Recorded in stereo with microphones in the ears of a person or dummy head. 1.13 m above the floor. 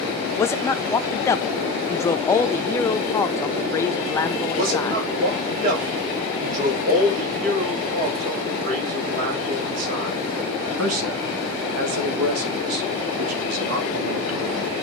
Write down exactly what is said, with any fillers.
Was it not Wat the Devil who drove all the hero hogs off the brazen Landboy's Was side? Was it not Wat the Devil who drove all the hero hogs off the brazen Landboy's side? Ursa has some recipes which is not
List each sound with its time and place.
0.4 s a man speaking: 15° left (ahead or behind), 0.6 m
4.5 s a man speaking: 45° right (ahead or behind), 5.5 m
10.6 s a man speaking: 80° right, 2 m